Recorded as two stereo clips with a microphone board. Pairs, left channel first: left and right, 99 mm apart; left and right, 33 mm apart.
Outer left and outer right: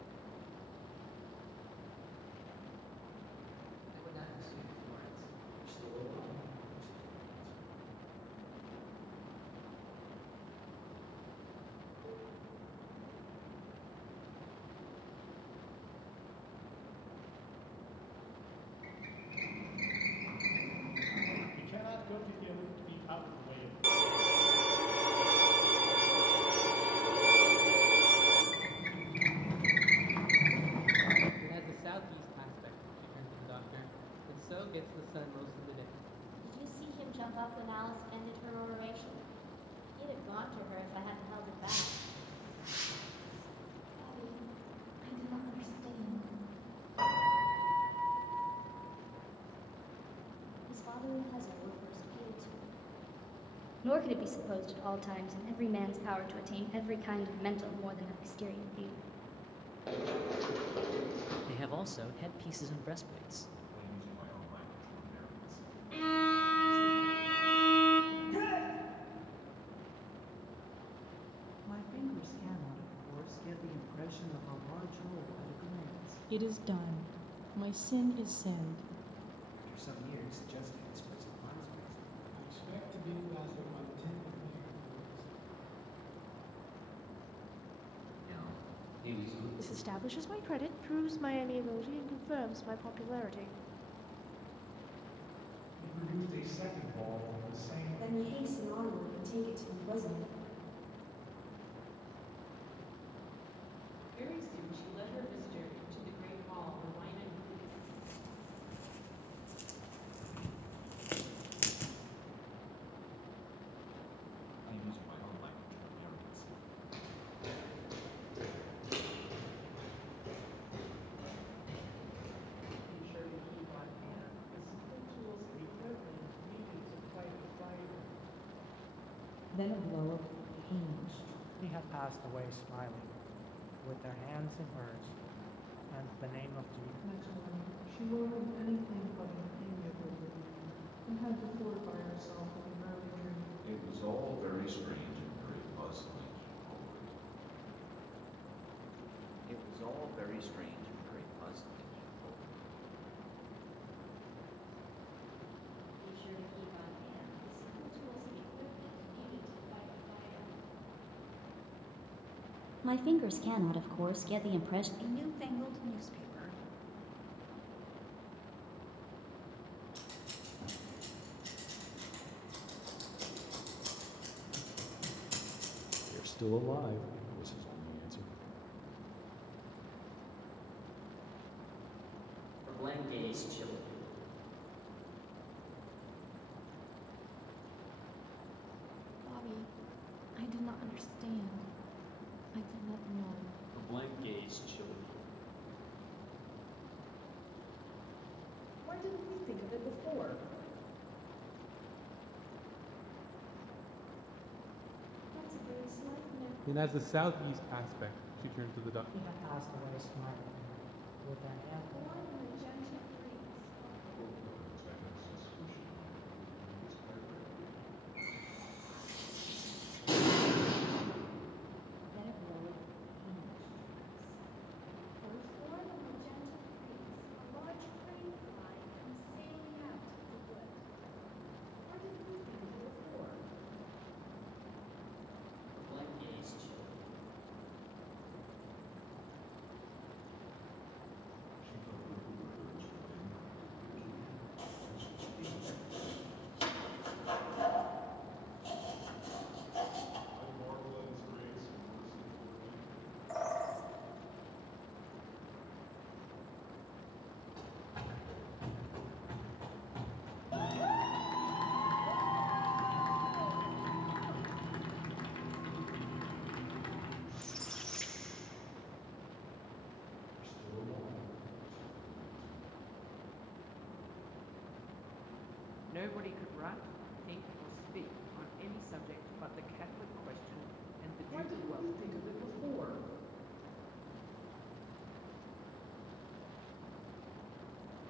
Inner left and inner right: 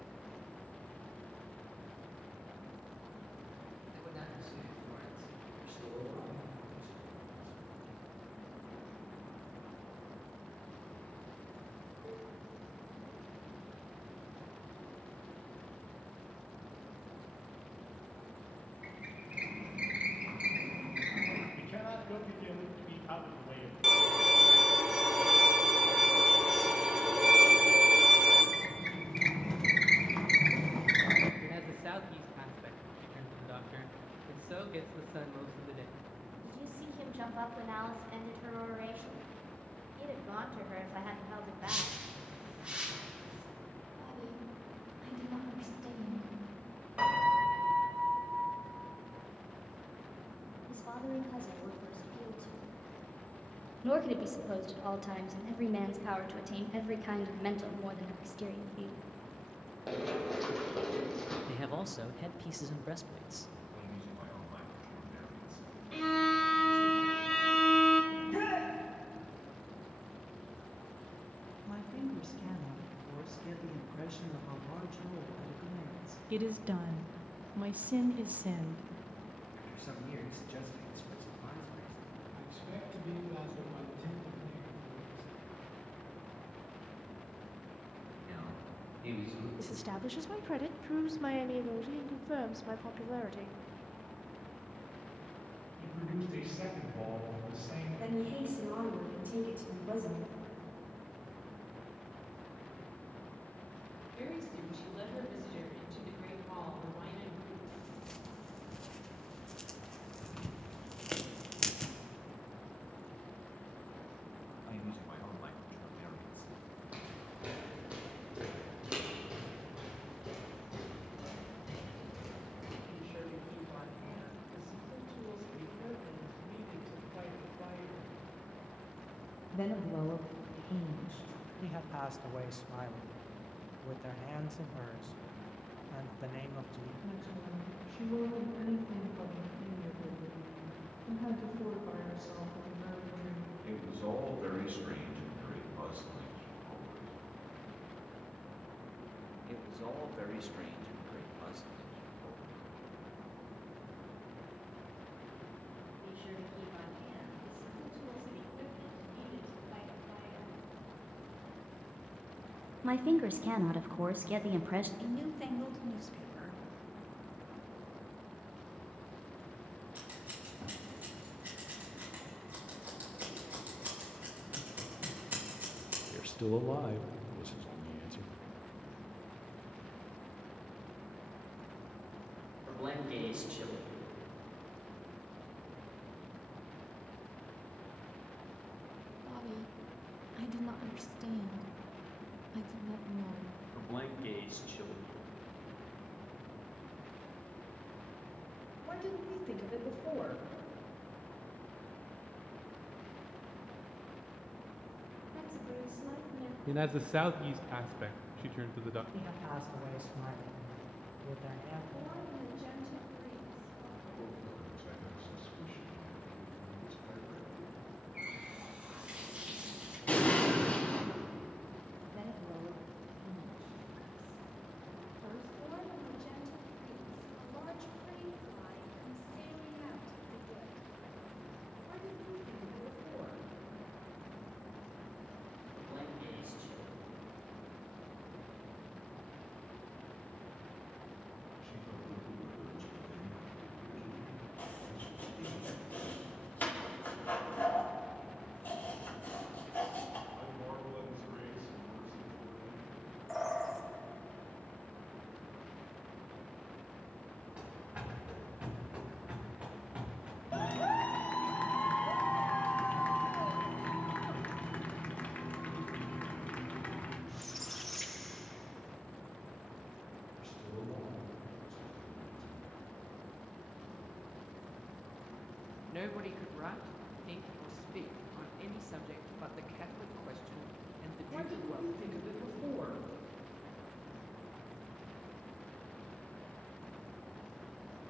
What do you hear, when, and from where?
3.9 s a man speaking: 40° right (ahead or behind), 3.5 m
5.5 s a man speaking: 85° right, 4 m
12.0 s a cowbell: 70° right (ahead or behind), 4 m
18.8 s a squeak: 45° right (ahead or behind), 1.6 m
21.6 s a man speaking: 65° left (ahead or behind), 2.5 m
23.8 s a violin: 20° right (ahead or behind), 1.6 m
28.5 s a squeak: 10° left (ahead or behind), 0.6 m
31.4 s a man speaking: 50° right (ahead or behind), 1.1 m
36.4 s a woman speaking: 60° right (ahead or behind), 1.3 m
41.6 s a whoosh: 35° right (ahead or behind), 5.5 m
44.0 s a woman speaking: 25° right (ahead or behind), 5.5 m
47.0 s a piano: 45° right (ahead or behind), 6 m
50.7 s a woman speaking: 55° left (ahead or behind), 2.5 m
53.8 s a woman speaking: 5° right (ahead or behind), 1.4 m
59.9 s running footsteps: 5° right (ahead or behind), 3.5 m; by 61.4 s 10° left (ahead or behind), 4.5 m
61.5 s a man speaking: centre (ahead or behind), 0.7 m
63.7 s a man speaking: 35° right (ahead or behind), 5 m
65.9 s a violin: 15° left (ahead or behind), 2.5 m
68.1 s a shout: 70° left (ahead or behind), 1.4 m
71.7 s a woman speaking: 20° left (ahead or behind), 1.2 m
76.3 s a woman speaking: 50° right (ahead or behind), 0.5 m
79.5 s a man speaking: 85° left, 3 m
82.3 s a man speaking: 65° right (ahead or behind), 5 m
88.2 s a man speaking: 50° right (ahead or behind), 6.5 m
89.6 s a woman speaking: centre (ahead or behind), 0.6 m
95.8 s a man speaking: 40° right (ahead or behind), 5.5 m
98.0 s a woman speaking: 80° right, 4.5 m
104.2 s a woman speaking: 15° left (ahead or behind), 3.5 m
107.7 s tearing paper: 20° left (ahead or behind), 1.0 m
114.7 s a man speaking: 65° left (ahead or behind), 1.0 m
116.9 s footsteps: 50° right (ahead or behind), 4 m; by 122.8 s 10° right (ahead or behind), 5 m
122.9 s a woman speaking: 25° right (ahead or behind), 6 m
129.5 s a woman speaking: 70° left (ahead or behind), 0.8 m
131.6 s a man speaking: 15° left (ahead or behind), 0.8 m
137.0 s a woman speaking: 5° right (ahead or behind), 2 m
143.6 s a man speaking: 70° right (ahead or behind), 3 m
149.5 s a man speaking: 10° right (ahead or behind), 1.9 m
156.0 s a woman speaking: 65° right (ahead or behind), 3.5 m
162.8 s a woman speaking: 65° right (ahead or behind), 0.7 m
165.0 s a woman speaking: centre (ahead or behind), 1.3 m
169.9 s scissors: 80° right, 3 m
176.1 s a man speaking: 40° left (ahead or behind), 1.0 m
182.7 s a man speaking: 35° right (ahead or behind), 4.5 m
189.3 s a woman speaking: 10° right (ahead or behind), 0.8 m
193.8 s a man speaking: 65° left (ahead or behind), 1.4 m
198.8 s a woman speaking: 30° left (ahead or behind), 2.5 m
205.3 s a woman speaking: 60° right (ahead or behind), 3 m
206.7 s a man speaking: 40° right (ahead or behind), 0.6 m
209.1 s a man speaking: 50° right (ahead or behind), 2.0 m
211.9 s a woman speaking: 45° right (ahead or behind), 3 m
214.0 s a man speaking: 40° left (ahead or behind), 4 m
218.1 s a running tap: 40° right (ahead or behind), 7.5 m
220.1 s an explosion: 60° left (ahead or behind), 4.5 m
222.1 s a woman speaking: 85° right, 1.3 m
225.6 s a woman speaking: 25° left (ahead or behind), 4.5 m
231.8 s a woman speaking: 85° right, 1.7 m
235.8 s a man speaking: 90° right, 6 m
241.6 s a man speaking: 15° left (ahead or behind), 6 m
244.6 s chopping: 80° left, 3 m
250.3 s a man speaking: 90° right, 6.5 m
253.3 s a bird: 5° right (ahead or behind), 4 m
257.6 s running footsteps: 45° right (ahead or behind), 6 m; by 260.4 s 40° right (ahead or behind), 4.5 m
260.5 s a clap: 55° left (ahead or behind), 1.2 m
267.3 s a squeak: 5° left (ahead or behind), 0.7 m
270.3 s a man speaking: 10° left (ahead or behind), 6.5 m
275.9 s a woman speaking: 20° right (ahead or behind), 0.9 m
281.3 s a woman speaking: 35° right (ahead or behind), 2.5 m